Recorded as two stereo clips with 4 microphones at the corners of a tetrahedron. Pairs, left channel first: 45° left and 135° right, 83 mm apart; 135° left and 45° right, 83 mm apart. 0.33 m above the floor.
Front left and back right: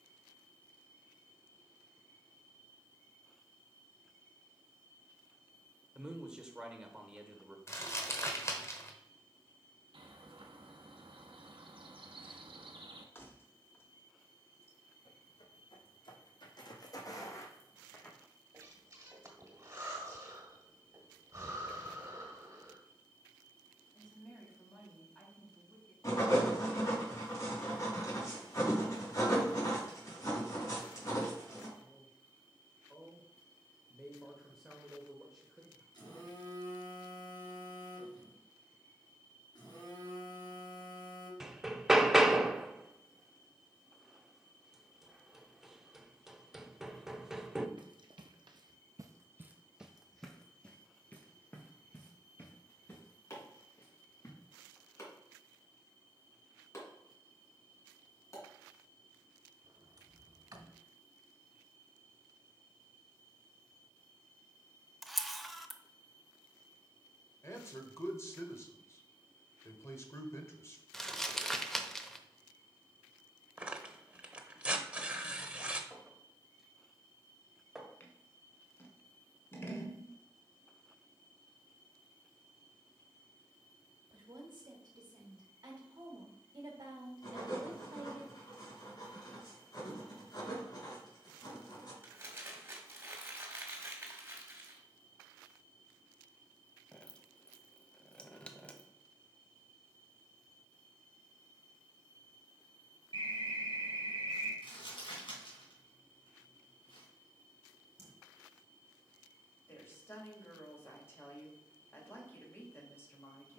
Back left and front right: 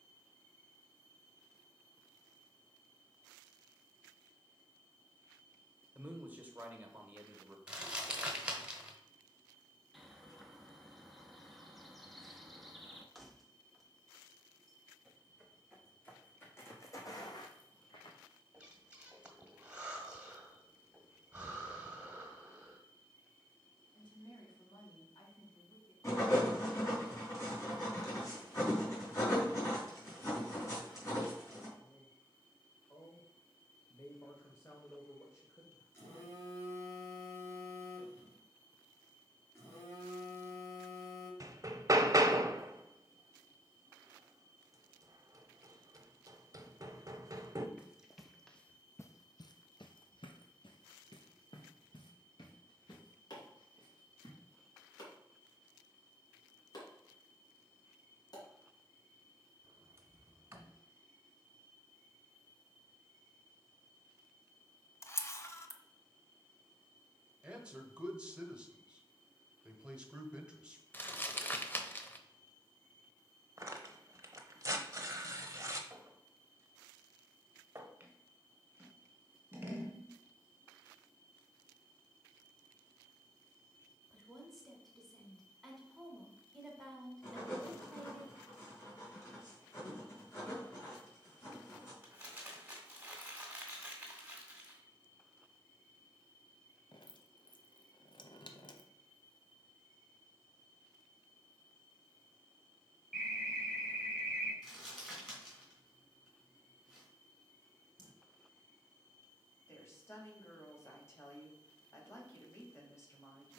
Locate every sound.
6.0 s a man speaking: 75° right, 1.0 m
7.7 s crumpling: 25° left, 1.1 m
9.9 s a bird: 135° right, 0.8 m
13.2 s keys jangling: 50° left, 0.9 m
15.1 s footsteps: 45° left, 1.8 m; by 18.2 s 120° left, 1.4 m
18.5 s breathing: 115° right, 1.7 m
23.9 s a woman speaking: 115° left, 2.5 m
26.0 s writing: 90° left, 3.5 m
31.8 s a man speaking: 135° left, 1.2 m
35.9 s a phone buzzing: 75° left, 3 m
41.4 s hammering: 55° right, 0.6 m
47.8 s running footsteps: 125° right, 0.8 m; by 54.3 s 105° left, 3 m
53.3 s chopping: 95° left, 2.5 m
59.6 s a sliding door: 100° right, 1.3 m
65.0 s a camera shutter: 135° left, 0.5 m
67.4 s a man speaking: 20° left, 1.2 m
70.9 s crumpling: 125° left, 0.7 m
73.6 s tearing paper: 70° right, 0.9 m
75.9 s a clink: 50° right, 1.0 m
78.0 s scissors: 5° left, 1.5 m
84.1 s a woman speaking: 145° right, 1.4 m
87.2 s writing: 80° left, 3.5 m
92.0 s crumpling: 105° right, 1.7 m
96.9 s dripping: 125° left, 0.7 m
103.1 s an alarm: 55° left, 2.5 m
104.6 s crumpling: 50° left, 3.5 m
108.0 s dripping: 170° left, 2 m
109.7 s a woman speaking: 95° left, 2.0 m